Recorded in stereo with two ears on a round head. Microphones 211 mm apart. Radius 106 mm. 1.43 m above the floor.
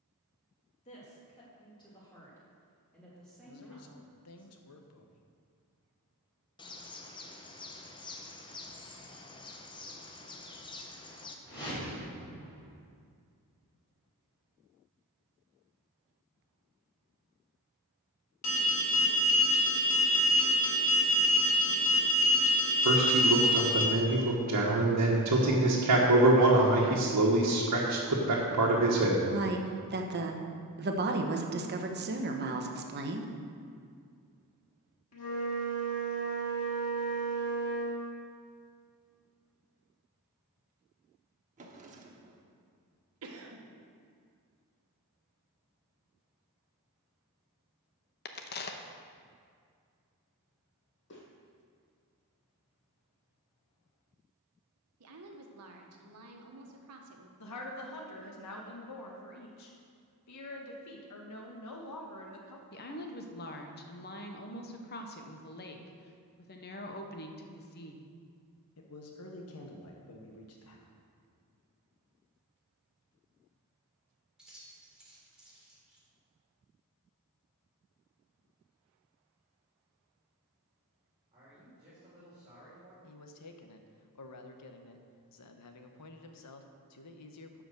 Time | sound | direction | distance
0.8 | a woman speaking | 30° left (ahead or behind) | 2.5 m
3.4 | a man speaking | 70° left (ahead or behind) | 1.1 m
6.6 | a bird | 20° left (ahead or behind) | 0.7 m
11.5 | a whoosh | 20° left (ahead or behind) | 4 m
18.4 | an alarm | 70° left (ahead or behind) | 1.5 m
22.9 | a man speaking | 75° right (ahead or behind) | 1.5 m
29.3 | a woman speaking | 45° right (ahead or behind) | 1.1 m
35.1 | a flute | 65° left (ahead or behind) | 1.7 m
41.6 | a drawer | 30° right (ahead or behind) | 1.1 m
43.2 | a cough | 60° right (ahead or behind) | 1.4 m
48.2 | a crack | 40° left (ahead or behind) | 0.7 m
51.1 | footsteps | 50° left (ahead or behind) | 2.5 m
55.0 | a woman speaking | 70° right (ahead or behind) | 1.5 m
57.4 | a woman speaking | 80° left | 1.2 m
62.7 | a woman speaking | 45° left (ahead or behind) | 1.1 m
68.8 | a man speaking | 70° left (ahead or behind) | 1.2 m
74.4 | keys jangling | 5° right (ahead or behind) | 3.5 m
81.3 | a man speaking | 20° right (ahead or behind) | 3 m
83.0 | a man speaking | 75° left (ahead or behind) | 0.9 m